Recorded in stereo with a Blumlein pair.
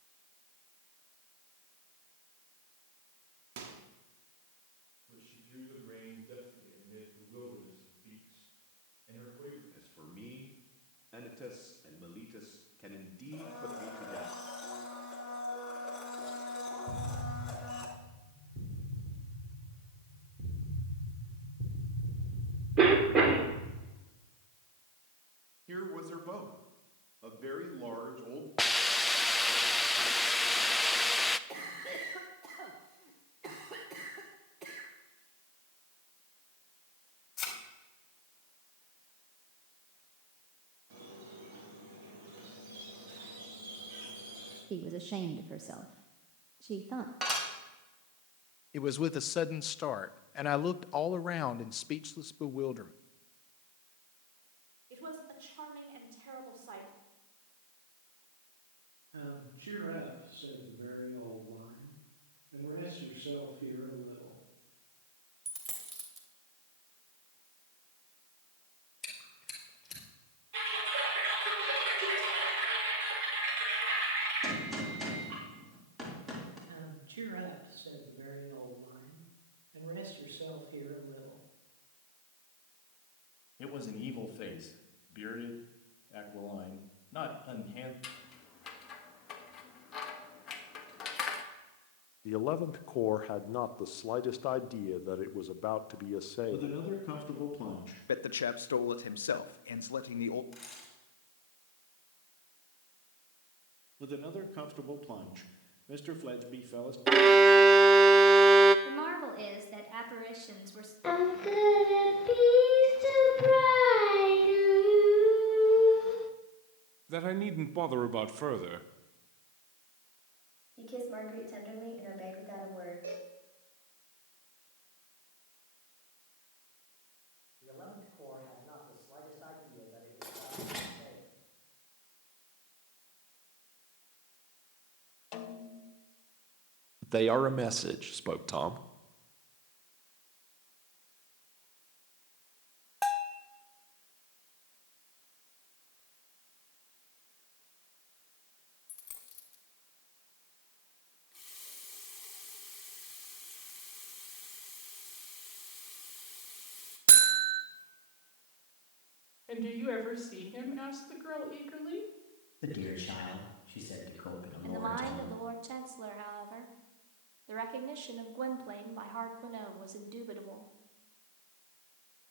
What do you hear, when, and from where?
3.6 s a microwave: 50° right, 1.9 m
5.1 s a man speaking: 40° right, 5 m
9.7 s a man speaking: 10° right, 2.5 m
13.3 s a blender: 10° left, 3.5 m
16.9 s an explosion: 45° right, 4 m
22.8 s a cough: 25° right, 3.5 m
25.7 s a man speaking: 25° right, 3 m
28.6 s a hiss: 5° left, 0.6 m
31.5 s a cough: 20° right, 2 m
37.4 s a thud: 20° left, 3 m
40.9 s a squeak: 50° right, 5 m
44.7 s a woman speaking: 25° right, 1.0 m
47.2 s dishes clattering: 15° right, 4 m
48.7 s a man speaking: 30° left, 0.5 m
54.9 s a woman speaking: 50° right, 3.5 m
59.1 s a man speaking: 70° right, 2.5 m
65.5 s a dropped coin: 15° right, 2.5 m
69.0 s chewing: 10° left, 4.5 m
70.5 s typing on a keyboard: 45° right, 6 m
74.4 s a gunshot: 10° right, 4 m
76.7 s a man speaking: 65° right, 2.5 m
83.6 s a man speaking: 40° left, 2 m
88.0 s scissors: 25° left, 1.6 m
92.2 s a man speaking: 45° left, 0.8 m
96.5 s a man speaking: 45° left, 2 m
98.1 s a man speaking: 65° left, 0.6 m
100.5 s a camera shutter: 10° left, 6.5 m
104.0 s a man speaking: 30° right, 2 m
107.1 s a violin: 20° right, 0.8 m
108.8 s a woman speaking: 25° right, 3.5 m
111.0 s singing: 10° left, 1.2 m
117.1 s a man speaking: 40° right, 0.9 m
120.8 s a woman speaking: 10° right, 6.5 m
123.0 s a cowbell: 70° right, 5 m
127.6 s a man speaking: 10° right, 5 m
130.2 s writing: 10° right, 3.5 m
135.3 s a snare drum: 35° left, 1.1 m
137.0 s a man speaking: 20° right, 0.8 m
143.0 s a bell: 5° right, 0.9 m
148.9 s a dropped coin: 35° left, 2.5 m
151.3 s a running tap: 5° left, 2 m
157.1 s a buzzer: 65° right, 1.0 m
159.5 s a woman speaking: 10° left, 5 m
162.6 s a man speaking: 55° left, 1.7 m
164.6 s a woman speaking: 45° right, 2 m